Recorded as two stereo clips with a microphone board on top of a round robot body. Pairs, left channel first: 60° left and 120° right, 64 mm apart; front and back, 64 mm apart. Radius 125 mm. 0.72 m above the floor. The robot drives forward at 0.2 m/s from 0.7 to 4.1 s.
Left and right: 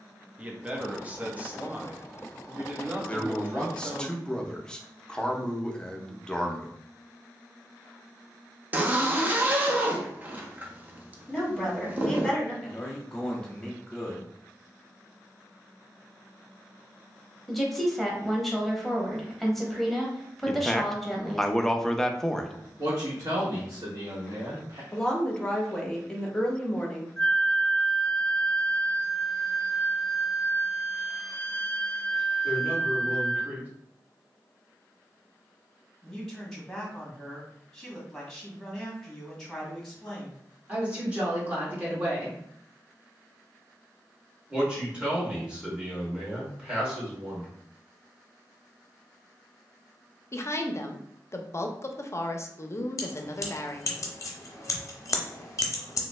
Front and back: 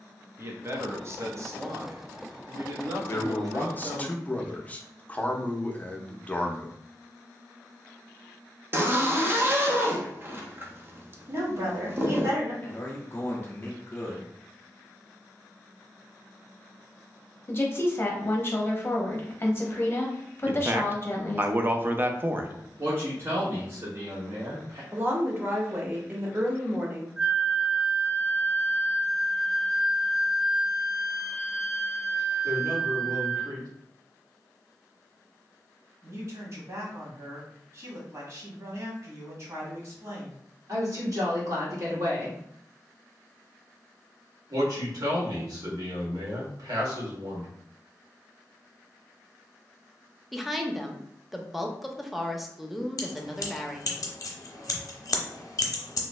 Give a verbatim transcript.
He had better have said Sly. You did nothing. There were once two brothers, Karmu and Dharmu. No, brother. He had better not. And are you going to make good? The gypsy set one shoulder forward, and Saprina put In the fact, shawl gently. I would offer that for it. What you tell me, said the young man. Along the driveway in the early morning. Their number will increase. You turned your back on her. She looked like she'd run after you and try to explain. I was too jolly glad to get away. What you tell me, said the young man, passes wonder. Behind them, the bulk of the forest loomed as another barrier.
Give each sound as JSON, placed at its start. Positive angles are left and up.
{"t": 0.4, "sound": "a man speaking", "azimuth_deg": -175, "distance_m": 0.8}
{"t": 3.0, "sound": "a man speaking", "azimuth_deg": 5, "distance_m": 0.7}
{"t": 8.7, "sound": "a zipper", "azimuth_deg": -160, "distance_m": 0.8}
{"t": 11.3, "sound": "a woman speaking", "azimuth_deg": 145, "distance_m": 1.6}
{"t": 12.6, "sound": "a man speaking", "azimuth_deg": -5, "distance_m": 1.0}
{"t": 17.5, "sound": "a woman speaking", "azimuth_deg": -25, "distance_m": 0.8}
{"t": 20.5, "sound": "a man speaking", "azimuth_deg": 140, "distance_m": 0.5}
{"t": 22.8, "sound": "a man speaking", "azimuth_deg": -145, "distance_m": 1.1}
{"t": 24.9, "sound": "a woman speaking", "azimuth_deg": 135, "distance_m": 0.9}
{"t": 27.2, "sound": "a flute", "azimuth_deg": 130, "distance_m": 1.2}
{"t": 32.4, "sound": "a man speaking", "azimuth_deg": 180, "distance_m": 1.9}
{"t": 36.0, "sound": "a man speaking", "azimuth_deg": 145, "distance_m": 1.6}
{"t": 40.7, "sound": "a woman speaking", "azimuth_deg": 175, "distance_m": 1.9}
{"t": 44.5, "sound": "a man speaking", "azimuth_deg": 165, "distance_m": 1.7}
{"t": 50.3, "sound": "a woman speaking", "azimuth_deg": 90, "distance_m": 0.6}
{"t": 53.0, "sound": "keys jangling", "azimuth_deg": 25, "distance_m": 0.7}